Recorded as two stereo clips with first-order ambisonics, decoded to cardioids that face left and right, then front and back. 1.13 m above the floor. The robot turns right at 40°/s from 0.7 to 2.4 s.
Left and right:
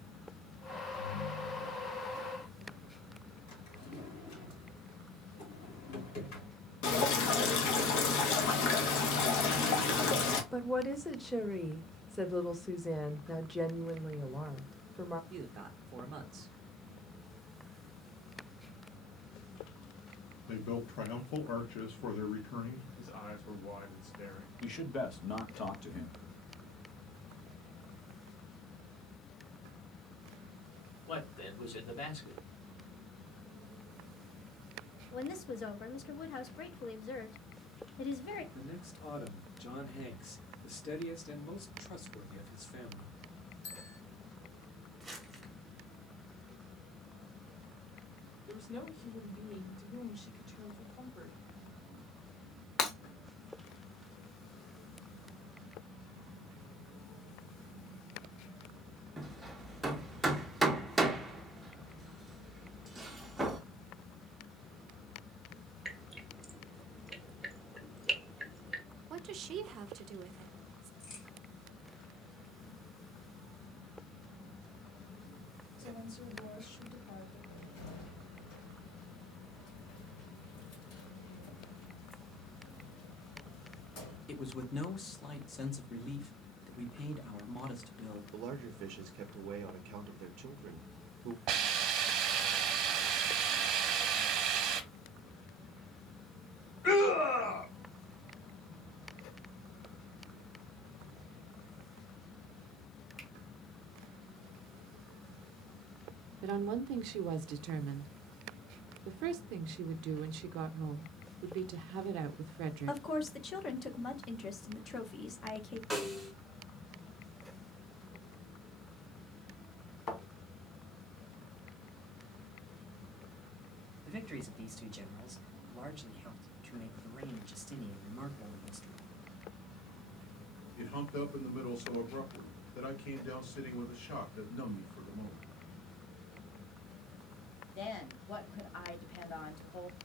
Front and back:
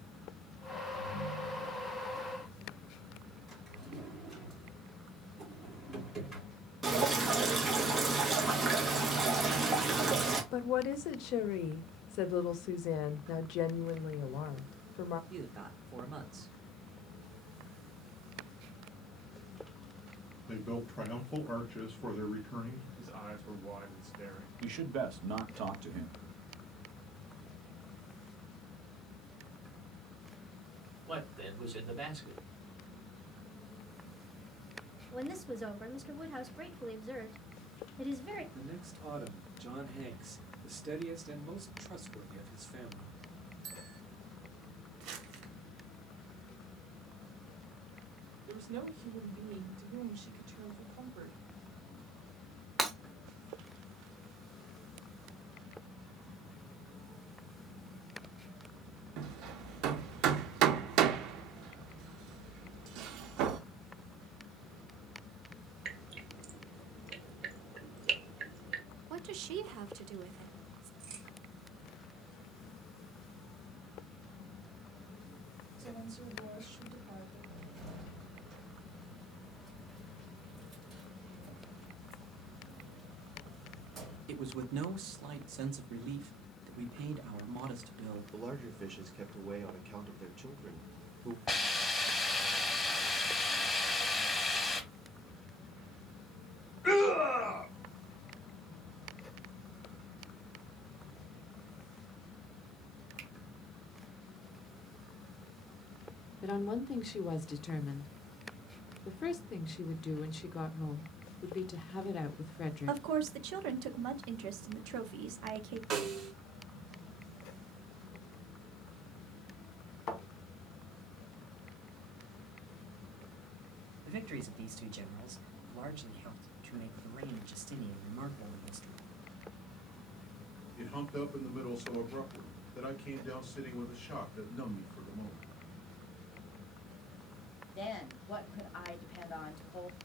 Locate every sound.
1.0 s a ringtone: 40° left, 1.4 m; by 1.9 s 75° left, 1.4 m
3.5 s a drawer: 95° left, 3 m
6.8 s dripping: 105° left, 1.1 m
10.5 s a woman speaking: 5° left, 0.6 m
15.3 s a man speaking: 130° right, 0.6 m
20.5 s a man speaking: 85° left, 1.0 m
23.0 s a man speaking: 120° left, 0.9 m
24.6 s a man speaking: 145° left, 1.1 m
31.1 s a man speaking: 95° left, 2.5 m
35.1 s a woman speaking: 100° left, 0.8 m
38.5 s a man speaking: 120° left, 1.6 m
43.6 s a bell: 120° left, 1.2 m
45.0 s crumpling: 175° right, 1.2 m
48.5 s a woman speaking: 160° left, 2.5 m
52.8 s breaking glass: 95° left, 0.9 m
59.2 s hammering: 175° right, 0.7 m
65.8 s dripping: straight behind, 0.9 m
69.1 s a woman speaking: 145° right, 0.5 m
71.0 s a crack: 145° left, 2.5 m
75.8 s a woman speaking: 120° left, 3.5 m
77.5 s a cupboard door: 100° left, 2.5 m
84.3 s a man speaking: 155° left, 1.0 m
88.3 s a man speaking: 105° right, 0.6 m
91.5 s a hiss: 70° right, 0.9 m
96.8 s a scream: 65° left, 2 m
103.2 s a finger snap: 170° left, 0.9 m
106.4 s a woman speaking: 65° right, 0.5 m
112.9 s a woman speaking: 155° left, 0.8 m
115.9 s a snare drum: 175° left, 0.9 m
120.1 s a thud: 40° left, 1.3 m
124.0 s a man speaking: straight behind, 1.4 m
130.8 s a man speaking: 65° left, 1.7 m
137.8 s a woman speaking: 55° left, 1.4 m